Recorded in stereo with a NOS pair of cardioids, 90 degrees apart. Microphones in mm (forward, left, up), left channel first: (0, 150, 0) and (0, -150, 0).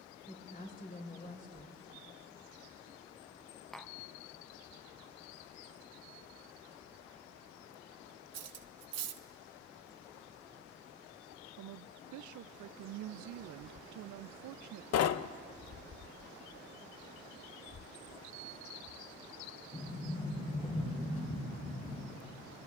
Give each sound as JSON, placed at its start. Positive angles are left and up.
{"t": 0.3, "sound": "a woman speaking", "azimuth_deg": 30, "distance_m": 4.0}
{"t": 3.7, "sound": "tapping", "azimuth_deg": 0, "distance_m": 0.7}
{"t": 8.3, "sound": "cutlery clinking", "azimuth_deg": -60, "distance_m": 0.9}
{"t": 11.6, "sound": "a woman speaking", "azimuth_deg": -70, "distance_m": 0.5}
{"t": 14.9, "sound": "knocking", "azimuth_deg": 55, "distance_m": 0.6}
{"t": 19.7, "sound": "a sliding door", "azimuth_deg": 25, "distance_m": 7.5}